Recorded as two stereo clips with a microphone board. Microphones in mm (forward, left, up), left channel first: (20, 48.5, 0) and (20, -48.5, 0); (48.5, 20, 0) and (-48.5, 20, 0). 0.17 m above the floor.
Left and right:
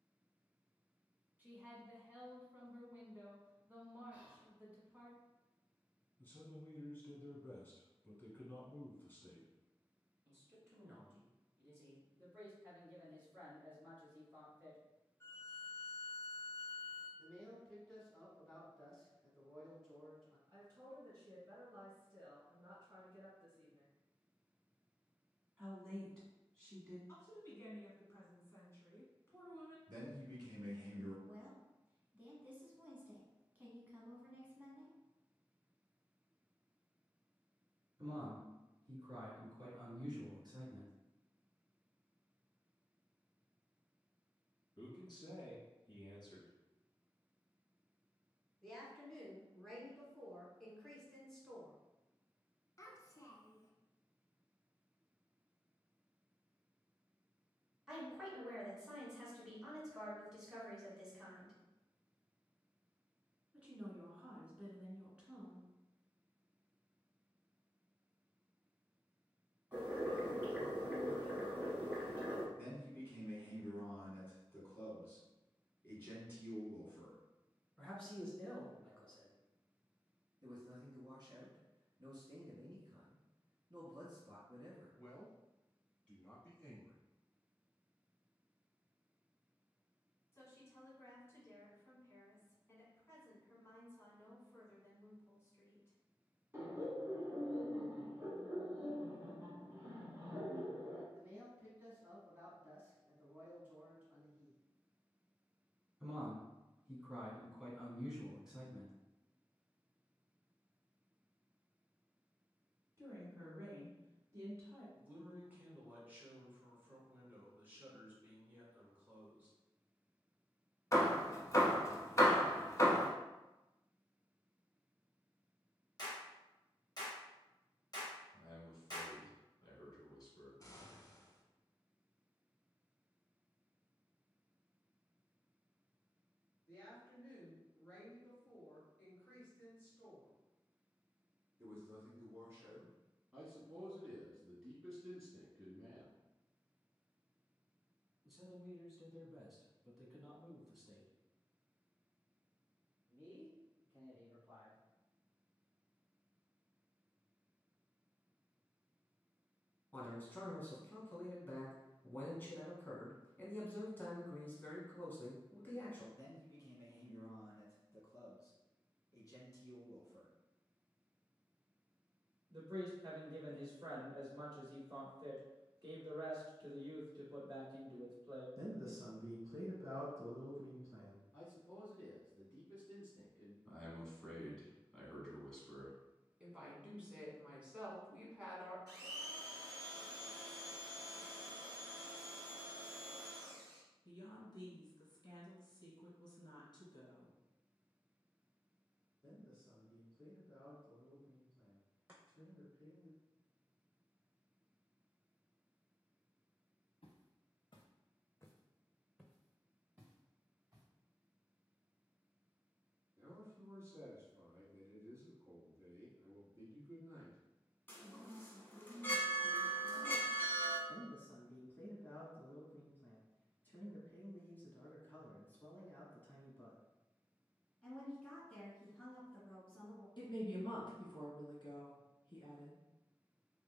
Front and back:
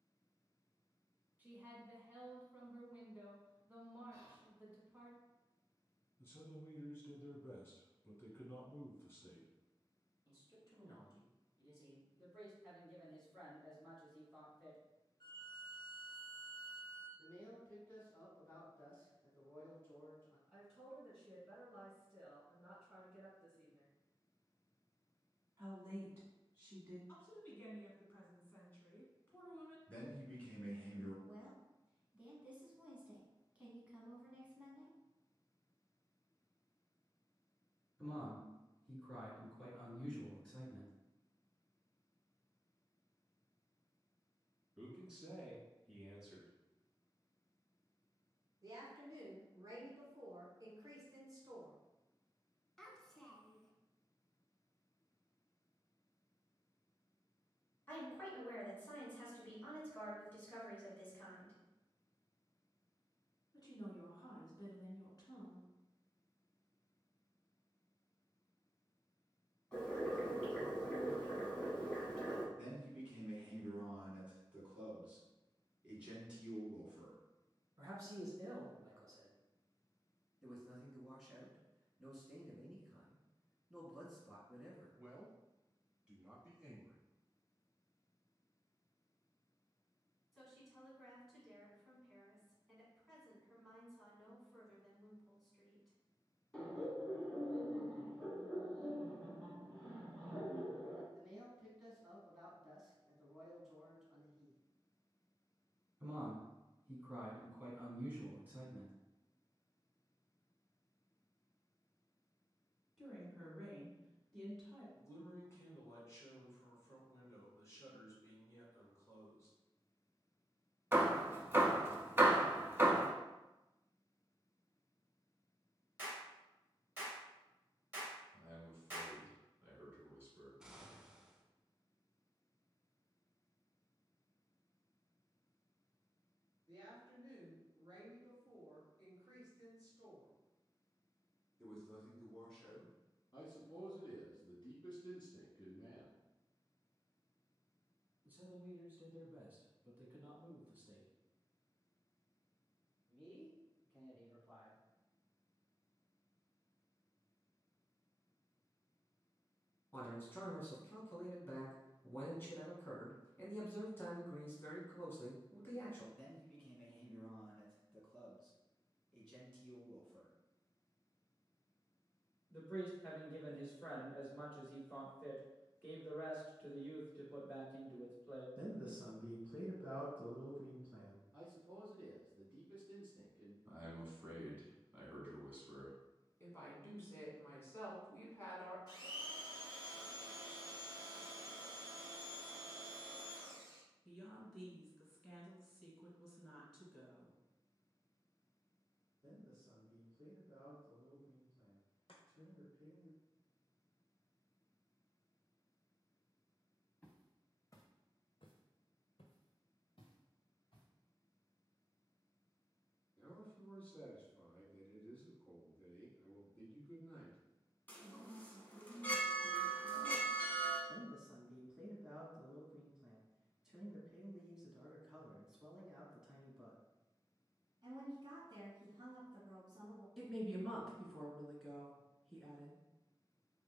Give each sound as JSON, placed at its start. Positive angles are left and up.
{"t": 1.4, "sound": "a woman speaking", "azimuth_deg": -135, "distance_m": 1.2}
{"t": 4.1, "sound": "whispering", "azimuth_deg": -155, "distance_m": 1.3}
{"t": 6.2, "sound": "a man speaking", "azimuth_deg": 40, "distance_m": 1.2}
{"t": 10.2, "sound": "a man speaking", "azimuth_deg": -35, "distance_m": 1.7}
{"t": 12.2, "sound": "a man speaking", "azimuth_deg": -75, "distance_m": 1.7}
{"t": 15.2, "sound": "a violin", "azimuth_deg": 30, "distance_m": 0.7}
{"t": 17.2, "sound": "a man speaking", "azimuth_deg": 5, "distance_m": 1.1}
{"t": 20.5, "sound": "a woman speaking", "azimuth_deg": -100, "distance_m": 1.4}
{"t": 25.6, "sound": "a woman speaking", "azimuth_deg": 165, "distance_m": 1.2}
{"t": 27.1, "sound": "a woman speaking", "azimuth_deg": 50, "distance_m": 1.3}
{"t": 29.9, "sound": "a man speaking", "azimuth_deg": -70, "distance_m": 1.6}
{"t": 31.2, "sound": "a woman speaking", "azimuth_deg": -130, "distance_m": 1.0}
{"t": 38.0, "sound": "a man speaking", "azimuth_deg": -80, "distance_m": 1.9}
{"t": 44.8, "sound": "a man speaking", "azimuth_deg": 100, "distance_m": 1.6}
{"t": 48.6, "sound": "a woman speaking", "azimuth_deg": 170, "distance_m": 1.3}
{"t": 52.8, "sound": "a child speaking", "azimuth_deg": 80, "distance_m": 0.7}
{"t": 57.9, "sound": "a woman speaking", "azimuth_deg": -15, "distance_m": 1.5}
{"t": 63.5, "sound": "a woman speaking", "azimuth_deg": -25, "distance_m": 1.9}
{"t": 69.7, "sound": "boiling", "azimuth_deg": -55, "distance_m": 1.3}
{"t": 72.5, "sound": "a man speaking", "azimuth_deg": 120, "distance_m": 1.6}
{"t": 77.8, "sound": "a man speaking", "azimuth_deg": 165, "distance_m": 1.5}
{"t": 80.4, "sound": "a man speaking", "azimuth_deg": -90, "distance_m": 1.7}
{"t": 85.0, "sound": "a man speaking", "azimuth_deg": 125, "distance_m": 1.1}
{"t": 90.3, "sound": "a woman speaking", "azimuth_deg": 90, "distance_m": 1.4}
{"t": 96.5, "sound": "laughter", "azimuth_deg": -75, "distance_m": 1.5}
{"t": 101.1, "sound": "a man speaking", "azimuth_deg": -110, "distance_m": 1.0}
{"t": 106.0, "sound": "a man speaking", "azimuth_deg": -165, "distance_m": 1.3}
{"t": 113.0, "sound": "a woman speaking", "azimuth_deg": -85, "distance_m": 1.7}
{"t": 115.0, "sound": "a man speaking", "azimuth_deg": -30, "distance_m": 1.3}
{"t": 120.9, "sound": "hammering", "azimuth_deg": 125, "distance_m": 0.6}
{"t": 126.0, "sound": "a clap", "azimuth_deg": 115, "distance_m": 1.9}
{"t": 128.3, "sound": "a man speaking", "azimuth_deg": 120, "distance_m": 1.8}
{"t": 130.6, "sound": "an explosion", "azimuth_deg": 100, "distance_m": 0.5}
{"t": 136.7, "sound": "a woman speaking", "azimuth_deg": 150, "distance_m": 1.9}
{"t": 141.6, "sound": "a man speaking", "azimuth_deg": -75, "distance_m": 1.5}
{"t": 143.3, "sound": "a man speaking", "azimuth_deg": -20, "distance_m": 1.6}
{"t": 148.2, "sound": "a man speaking", "azimuth_deg": -170, "distance_m": 1.1}
{"t": 153.1, "sound": "a man speaking", "azimuth_deg": -70, "distance_m": 1.7}
{"t": 159.9, "sound": "a man speaking", "azimuth_deg": 40, "distance_m": 1.2}
{"t": 166.1, "sound": "a man speaking", "azimuth_deg": 80, "distance_m": 1.5}
{"t": 172.5, "sound": "a man speaking", "azimuth_deg": -60, "distance_m": 1.8}
{"t": 178.6, "sound": "a man speaking", "azimuth_deg": -115, "distance_m": 1.3}
{"t": 181.3, "sound": "a man speaking", "azimuth_deg": 125, "distance_m": 1.4}
{"t": 183.7, "sound": "a man speaking", "azimuth_deg": 160, "distance_m": 1.1}
{"t": 186.4, "sound": "a woman speaking", "azimuth_deg": -25, "distance_m": 1.1}
{"t": 188.9, "sound": "a blender", "azimuth_deg": -40, "distance_m": 1.9}
{"t": 194.1, "sound": "a woman speaking", "azimuth_deg": 95, "distance_m": 1.4}
{"t": 199.2, "sound": "a man speaking", "azimuth_deg": 155, "distance_m": 1.5}
{"t": 202.1, "sound": "chopping", "azimuth_deg": -15, "distance_m": 1.0}
{"t": 207.0, "sound": "footsteps", "azimuth_deg": 80, "distance_m": 1.0}
{"t": 213.2, "sound": "a man speaking", "azimuth_deg": -60, "distance_m": 1.2}
{"t": 217.9, "sound": "a chime", "azimuth_deg": 50, "distance_m": 0.7}
{"t": 220.9, "sound": "a man speaking", "azimuth_deg": 110, "distance_m": 1.0}
{"t": 227.8, "sound": "a woman speaking", "azimuth_deg": 165, "distance_m": 1.8}
{"t": 230.2, "sound": "a woman speaking", "azimuth_deg": 95, "distance_m": 1.7}